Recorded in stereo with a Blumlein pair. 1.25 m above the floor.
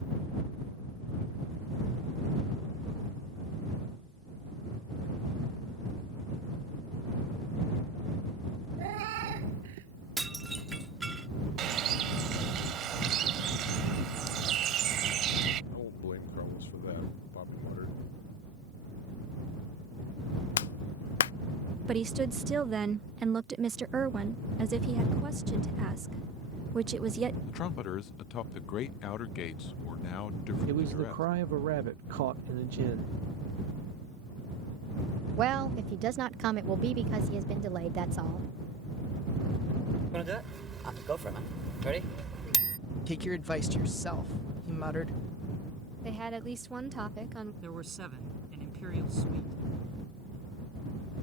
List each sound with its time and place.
8.8 s a cat meowing: 50° right
10.2 s dishes clattering: 5° right
11.6 s a bird: 30° right
15.7 s a man speaking: 65° left
20.6 s a clap: 65° left
21.9 s a woman speaking: 20° right
27.5 s a man speaking: 35° left
30.7 s a man speaking: 50° right
35.4 s a woman speaking: 35° right
40.1 s a bicycle bell: 15° right
43.1 s a woman speaking: 5° left
46.0 s a woman speaking: 10° right
47.6 s a man speaking: 20° right